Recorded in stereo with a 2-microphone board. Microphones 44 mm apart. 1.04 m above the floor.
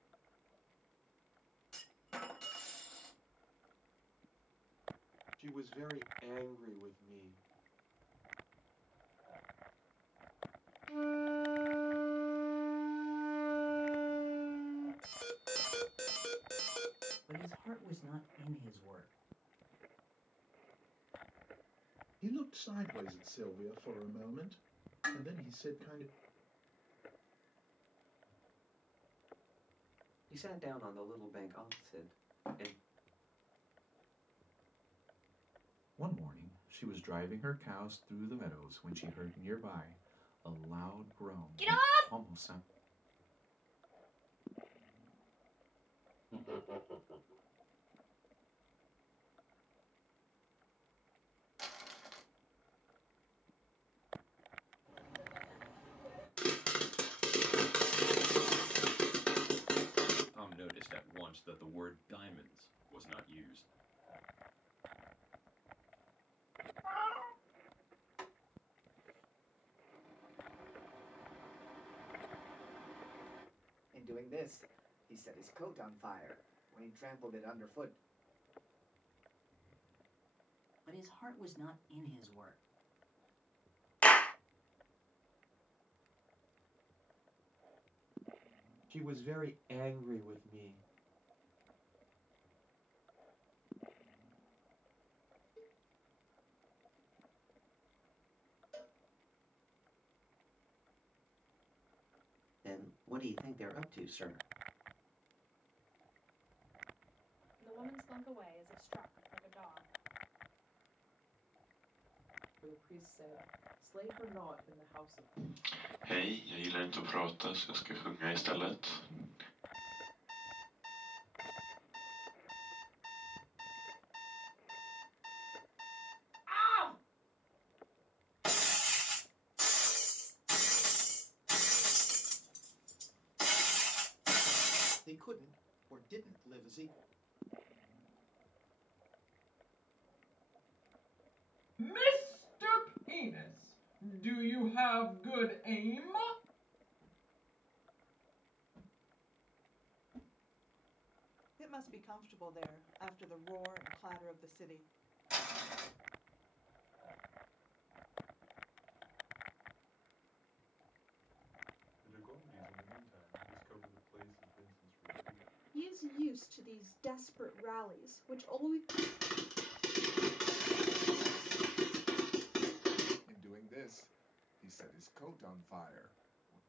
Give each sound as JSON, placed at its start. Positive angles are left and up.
{"t": 1.7, "sound": "a clunk", "side_deg": 10, "distance_m": 0.8}
{"t": 5.4, "sound": "a man speaking", "side_deg": 0, "distance_m": 1.3}
{"t": 10.9, "sound": "a flute", "side_deg": -10, "distance_m": 3.0}
{"t": 15.0, "sound": "an alarm", "side_deg": 15, "distance_m": 0.5}
{"t": 17.3, "sound": "a man speaking", "side_deg": -55, "distance_m": 1.1}
{"t": 22.2, "sound": "a man speaking", "side_deg": -15, "distance_m": 2.5}
{"t": 25.0, "sound": "dishes clattering", "side_deg": -30, "distance_m": 3.0}
{"t": 30.3, "sound": "a man speaking", "side_deg": -10, "distance_m": 1.4}
{"t": 31.7, "sound": "tapping", "side_deg": 45, "distance_m": 0.7}
{"t": 36.0, "sound": "a man speaking", "side_deg": -80, "distance_m": 0.9}
{"t": 41.6, "sound": "a shout", "side_deg": -25, "distance_m": 2.5}
{"t": 46.3, "sound": "laughter", "side_deg": 0, "distance_m": 2.5}
{"t": 51.6, "sound": "crumpling", "side_deg": 0, "distance_m": 0.5}
{"t": 54.9, "sound": "laughter", "side_deg": -15, "distance_m": 1.7}
{"t": 56.4, "sound": "a pop", "side_deg": 25, "distance_m": 0.7}
{"t": 60.3, "sound": "a man speaking", "side_deg": 15, "distance_m": 1.5}
{"t": 66.8, "sound": "a cat meowing", "side_deg": -10, "distance_m": 0.7}
{"t": 68.2, "sound": "boiling", "side_deg": -5, "distance_m": 2.5}
{"t": 73.9, "sound": "a man speaking", "side_deg": -25, "distance_m": 1.7}
{"t": 80.9, "sound": "a man speaking", "side_deg": 0, "distance_m": 2.0}
{"t": 84.0, "sound": "a clap", "side_deg": 30, "distance_m": 0.5}
{"t": 88.9, "sound": "a man speaking", "side_deg": -35, "distance_m": 0.6}
{"t": 95.6, "sound": "a cowbell", "side_deg": 5, "distance_m": 0.8}
{"t": 98.7, "sound": "a cowbell", "side_deg": 5, "distance_m": 2.5}
{"t": 102.6, "sound": "a man speaking", "side_deg": -35, "distance_m": 1.4}
{"t": 107.6, "sound": "a woman speaking", "side_deg": -10, "distance_m": 2.0}
{"t": 112.6, "sound": "a woman speaking", "side_deg": -15, "distance_m": 2.0}
{"t": 115.4, "sound": "singing", "side_deg": -30, "distance_m": 2.5}
{"t": 119.7, "sound": "an alarm clock", "side_deg": 0, "distance_m": 3.0}
{"t": 126.5, "sound": "a shout", "side_deg": 10, "distance_m": 1.1}
{"t": 128.4, "sound": "breaking glass", "side_deg": -5, "distance_m": 2.5}
{"t": 135.1, "sound": "a man speaking", "side_deg": -20, "distance_m": 1.2}
{"t": 141.8, "sound": "a shout", "side_deg": 45, "distance_m": 0.8}
{"t": 147.0, "sound": "a whoosh", "side_deg": -10, "distance_m": 1.7}
{"t": 151.6, "sound": "a woman speaking", "side_deg": 20, "distance_m": 0.7}
{"t": 155.3, "sound": "crumpling", "side_deg": -15, "distance_m": 3.0}
{"t": 162.0, "sound": "a man speaking", "side_deg": -15, "distance_m": 3.0}
{"t": 165.7, "sound": "a woman speaking", "side_deg": 35, "distance_m": 0.6}
{"t": 168.9, "sound": "a pop", "side_deg": 0, "distance_m": 1.8}
{"t": 173.3, "sound": "a man speaking", "side_deg": 0, "distance_m": 0.9}